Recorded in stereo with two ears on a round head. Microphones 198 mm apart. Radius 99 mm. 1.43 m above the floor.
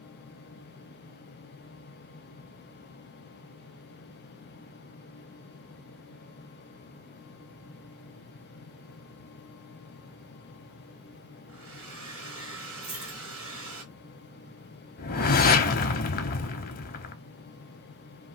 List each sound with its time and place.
11.5 s a hair dryer: 60° right (ahead or behind), 2.5 m
12.8 s a dropped coin: 40° right (ahead or behind), 2 m
15.0 s a whoosh: 40° left (ahead or behind), 0.6 m